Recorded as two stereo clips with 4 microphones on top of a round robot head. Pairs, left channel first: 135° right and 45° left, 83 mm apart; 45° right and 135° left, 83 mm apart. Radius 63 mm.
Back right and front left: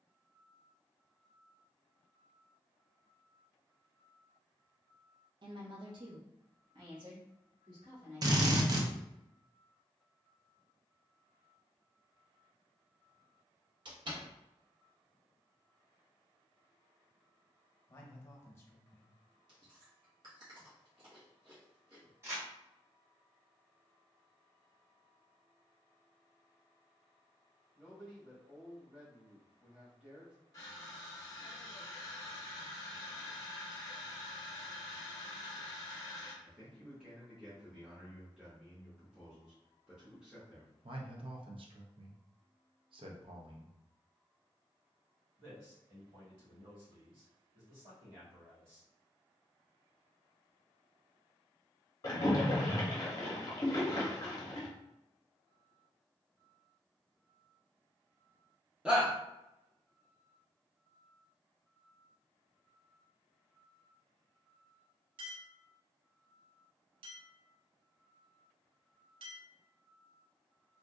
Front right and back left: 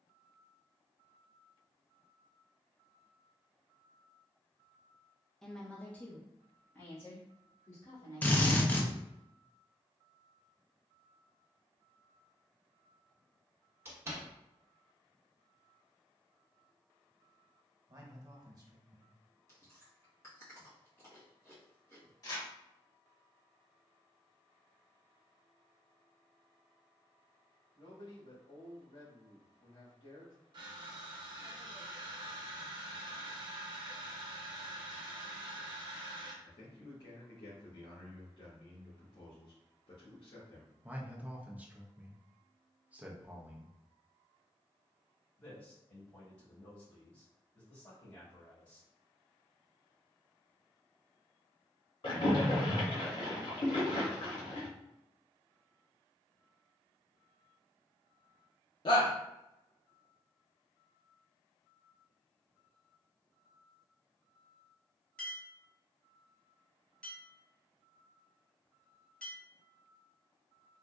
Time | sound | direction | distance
5.4 | a woman speaking | 40° left | 0.7 m
8.2 | a drill | 20° left | 0.8 m
13.8 | a door slam | 75° left | 1.2 m
17.9 | a man speaking | 170° left | 0.9 m
19.5 | chewing | 10° left | 1.5 m
22.2 | crumpling | 10° right | 1.9 m
27.8 | a man speaking | 30° right | 1.7 m
30.5 | crushing | 175° left | 0.7 m
36.4 | a man speaking | 30° right | 1.3 m
40.8 | a man speaking | 60° left | 0.7 m
45.4 | a man speaking | 15° left | 1.8 m
52.0 | a splash | 80° right | 0.7 m
58.9 | a shout | 30° right | 0.7 m
65.2 | a clink | 30° left | 0.9 m